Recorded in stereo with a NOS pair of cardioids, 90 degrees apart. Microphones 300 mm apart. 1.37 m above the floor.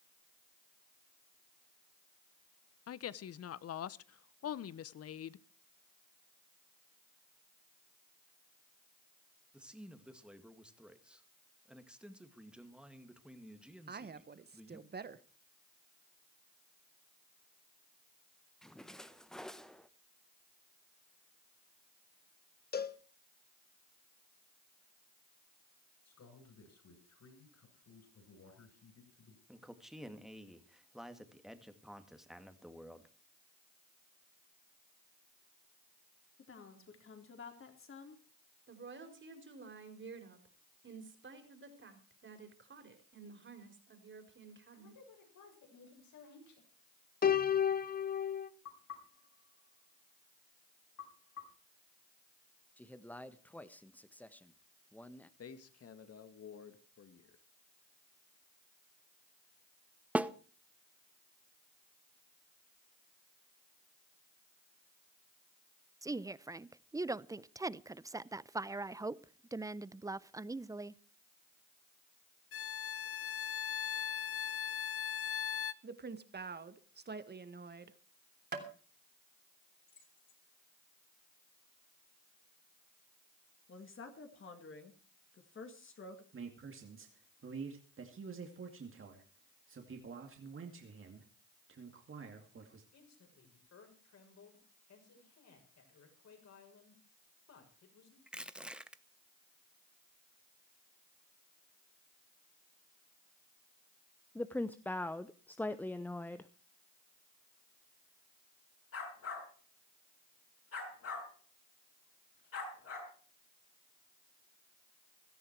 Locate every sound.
2.9 s a woman speaking: 50° left, 0.8 m
9.5 s a man speaking: 5° right, 2 m
13.9 s a woman speaking: 30° right, 1.2 m
18.6 s a splash: straight ahead, 1.0 m
22.7 s a cowbell: 30° left, 1.2 m
26.1 s a man speaking: 55° left, 9.5 m
29.5 s a man speaking: straight ahead, 2 m
36.4 s a woman speaking: 40° left, 4 m
38.7 s a woman speaking: 35° right, 4 m
44.7 s a woman speaking: 70° left, 7.5 m
47.2 s a piano: 30° left, 0.8 m
48.6 s knocking: 60° left, 8.5 m
52.8 s a man speaking: 5° left, 1.4 m
55.4 s a man speaking: 50° left, 1.9 m
60.1 s a snare drum: 5° right, 0.7 m
66.0 s a woman speaking: 10° right, 0.6 m
72.5 s a violin: 45° left, 0.7 m
75.8 s a woman speaking: 30° right, 1.6 m
78.5 s tapping: 30° right, 3 m
79.9 s keys jangling: 40° left, 5 m
83.7 s a woman speaking: 40° left, 2.5 m
86.3 s a man speaking: 40° right, 2.5 m
92.9 s a man speaking: 55° left, 6.5 m
98.3 s crushing: 5° right, 0.8 m
104.3 s a woman speaking: 5° left, 0.7 m
108.9 s a dog barking: 45° left, 5.5 m